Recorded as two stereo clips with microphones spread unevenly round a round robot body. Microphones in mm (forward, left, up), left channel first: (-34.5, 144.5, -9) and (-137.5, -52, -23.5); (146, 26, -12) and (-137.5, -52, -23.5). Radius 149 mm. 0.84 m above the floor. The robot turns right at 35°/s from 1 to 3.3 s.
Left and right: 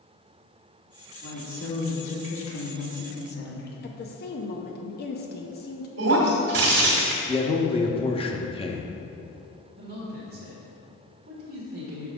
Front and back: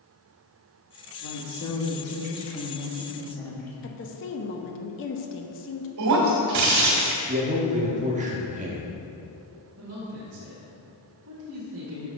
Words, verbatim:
Right, so this is from Dan's concept. At the same moment, an instinct seemed Oops! Yet only a portion came. Hello, Vincent. What do you think of your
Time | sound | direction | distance
1.2 | a woman speaking | 25° left | 1.6 m
3.8 | a woman speaking | 40° left | 0.7 m
6.0 | breaking glass | 135° right | 1.7 m
7.3 | a man speaking | 130° left | 1.0 m
9.8 | a man speaking | 140° right | 1.4 m